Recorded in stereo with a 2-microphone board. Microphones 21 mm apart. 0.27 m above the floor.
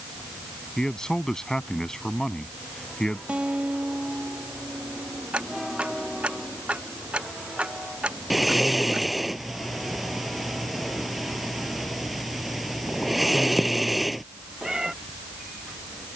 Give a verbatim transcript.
He had sold his happiness for money. He had...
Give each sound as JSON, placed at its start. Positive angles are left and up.
{"t": 0.8, "sound": "a man speaking", "side_deg": 35}
{"t": 3.3, "sound": "a guitar", "side_deg": -80}
{"t": 5.3, "sound": "ticking", "side_deg": -80}
{"t": 8.3, "sound": "snoring", "side_deg": 0}
{"t": 14.6, "sound": "a cat meowing", "side_deg": -30}